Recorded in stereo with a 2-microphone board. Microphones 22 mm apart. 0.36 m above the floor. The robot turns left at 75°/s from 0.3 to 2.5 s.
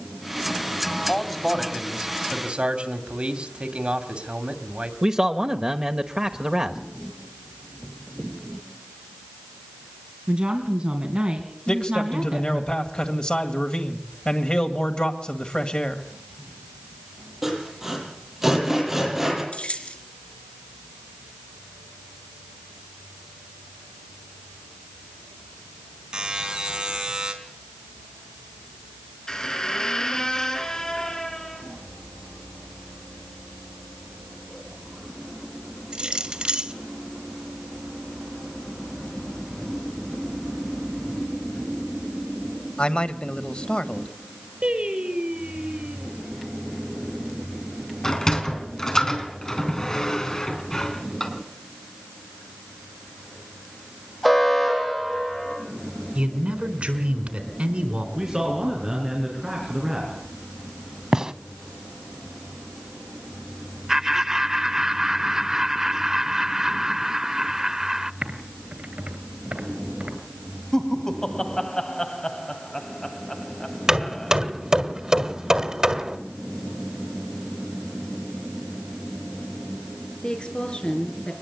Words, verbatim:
Paul spotted him, said the sergeant of police, taking off his helmet and wiping. We saw one of them and the tracks of the rest. When John comes home at night, Dick stepped into the narrow path cut in the side of the ravine and inhaled more drops of the fresh air. I might have been a little startled. He had never dreamed that any walk... We saw one of them and the tracks of the rest. The expulsion that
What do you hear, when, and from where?
1.1 s a man speaking: 20° left, 2.5 m; by 4.9 s 85° right, 2.5 m
5.0 s a man speaking: 35° right (ahead or behind), 1.0 m
10.3 s a woman speaking: 55° right (ahead or behind), 3 m
11.7 s a man speaking: 55° left (ahead or behind), 1.8 m
17.4 s sawing: 15° right (ahead or behind), 9.5 m
19.5 s keys jangling: 80° left, 4 m
26.1 s a buzzer: 40° right (ahead or behind), 4.5 m
29.3 s a squeak: 30° left (ahead or behind), 3.5 m
35.9 s keys jangling: 50° right (ahead or behind), 1.4 m
42.8 s a man speaking: 55° left (ahead or behind), 1.4 m
44.6 s singing: 80° right, 6 m
48.0 s a sliding door: 25° left (ahead or behind), 4.5 m
54.2 s an alarm: centre (ahead or behind), 8 m
56.1 s a man speaking: 75° right (ahead or behind), 4 m
58.1 s a man speaking: 25° right (ahead or behind), 5.5 m
61.1 s a gunshot: 35° right (ahead or behind), 0.8 m
63.9 s laughter: 25° right (ahead or behind), 0.9 m
68.2 s typing on a keyboard: 75° right (ahead or behind), 2.5 m
70.7 s laughter: 25° left (ahead or behind), 2.0 m
73.9 s hammering: 30° right (ahead or behind), 1.7 m
80.2 s a woman speaking: 50° left (ahead or behind), 5.5 m